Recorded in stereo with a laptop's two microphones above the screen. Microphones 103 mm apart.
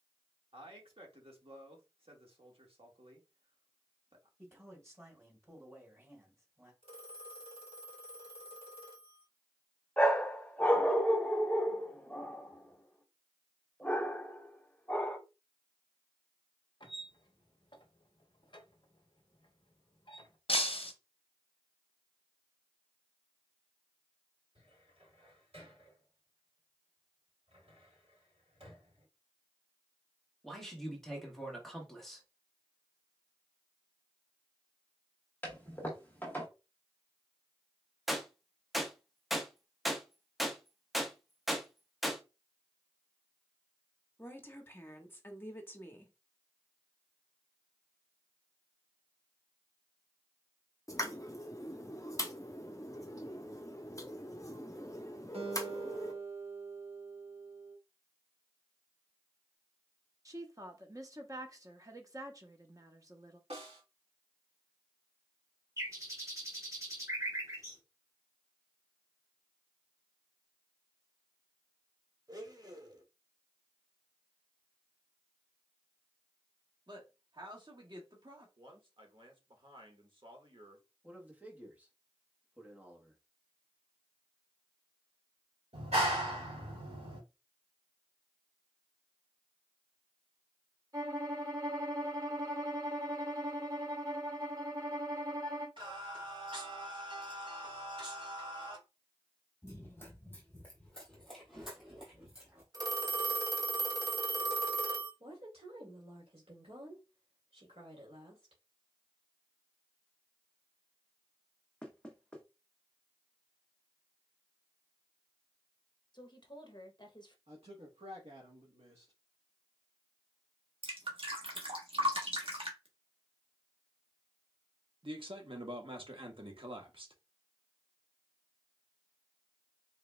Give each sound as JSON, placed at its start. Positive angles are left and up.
{"t": 0.5, "sound": "a man speaking", "side_deg": -60, "distance_m": 1.5}
{"t": 4.4, "sound": "a man speaking", "side_deg": -25, "distance_m": 2.0}
{"t": 6.8, "sound": "a phone ringing", "side_deg": -70, "distance_m": 3.0}
{"t": 10.0, "sound": "a dog barking", "side_deg": 15, "distance_m": 0.9}
{"t": 16.8, "sound": "a squeak", "side_deg": 50, "distance_m": 0.7}
{"t": 20.5, "sound": "breaking glass", "side_deg": 60, "distance_m": 0.7}
{"t": 24.6, "sound": "a cupboard door", "side_deg": -70, "distance_m": 3.0}
{"t": 30.4, "sound": "a man speaking", "side_deg": 5, "distance_m": 1.3}
{"t": 35.4, "sound": "a toilet flushing", "side_deg": 20, "distance_m": 1.4}
{"t": 38.1, "sound": "a gunshot", "side_deg": 0, "distance_m": 0.6}
{"t": 44.2, "sound": "a woman speaking", "side_deg": 20, "distance_m": 0.8}
{"t": 50.9, "sound": "a pop", "side_deg": 30, "distance_m": 0.6}
{"t": 55.3, "sound": "a guitar", "side_deg": -70, "distance_m": 1.0}
{"t": 60.2, "sound": "a woman speaking", "side_deg": -35, "distance_m": 0.8}
{"t": 63.5, "sound": "a snare drum", "side_deg": -70, "distance_m": 2.0}
{"t": 65.8, "sound": "a bird", "side_deg": -30, "distance_m": 1.7}
{"t": 72.3, "sound": "a blender", "side_deg": -40, "distance_m": 1.1}
{"t": 76.9, "sound": "a woman speaking", "side_deg": -45, "distance_m": 1.3}
{"t": 78.6, "sound": "a man speaking", "side_deg": -55, "distance_m": 1.3}
{"t": 81.0, "sound": "a man speaking", "side_deg": -15, "distance_m": 1.1}
{"t": 85.7, "sound": "a clap", "side_deg": -90, "distance_m": 2.5}
{"t": 90.9, "sound": "a violin", "side_deg": -40, "distance_m": 2.0}
{"t": 95.8, "sound": "singing", "side_deg": -55, "distance_m": 2.5}
{"t": 99.6, "sound": "running footsteps", "side_deg": 30, "distance_m": 2.0}
{"t": 102.7, "sound": "a phone ringing", "side_deg": -35, "distance_m": 0.8}
{"t": 105.2, "sound": "a woman speaking", "side_deg": -70, "distance_m": 1.8}
{"t": 111.8, "sound": "knocking", "side_deg": 10, "distance_m": 0.8}
{"t": 116.1, "sound": "a woman speaking", "side_deg": 45, "distance_m": 0.8}
{"t": 117.5, "sound": "a man speaking", "side_deg": -85, "distance_m": 1.2}
{"t": 120.8, "sound": "dripping", "side_deg": -60, "distance_m": 1.3}
{"t": 125.0, "sound": "a man speaking", "side_deg": -55, "distance_m": 1.1}